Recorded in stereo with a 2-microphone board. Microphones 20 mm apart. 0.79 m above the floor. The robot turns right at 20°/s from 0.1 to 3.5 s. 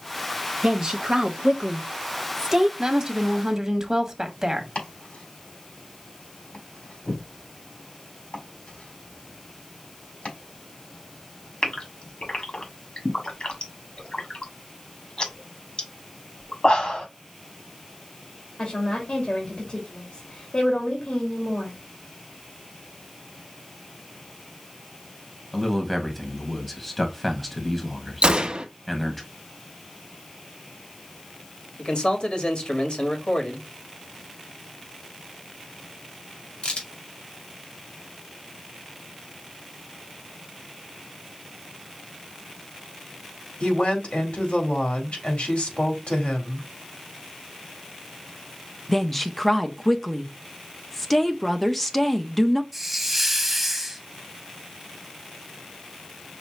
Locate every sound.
0.6 s a woman speaking: 35° right (ahead or behind), 1.1 m; by 2.7 s 20° right (ahead or behind), 1.1 m
2.8 s a woman speaking: 40° right (ahead or behind), 1.0 m; by 4.7 s 30° right (ahead or behind), 1.0 m
4.8 s chopping: 85° left, 4 m
11.6 s a gasp: 55° left (ahead or behind), 1.3 m
18.6 s a woman speaking: 70° left (ahead or behind), 1.8 m
25.5 s a man speaking: 5° left (ahead or behind), 1.1 m
28.2 s a gunshot: 55° right (ahead or behind), 0.9 m
31.8 s a man speaking: 55° left (ahead or behind), 1.4 m
36.6 s a crack: 65° left (ahead or behind), 2 m
43.6 s a woman speaking: 70° left (ahead or behind), 1.9 m
48.9 s a woman speaking: 10° left (ahead or behind), 0.6 m
52.7 s a hiss: 5° right (ahead or behind), 0.8 m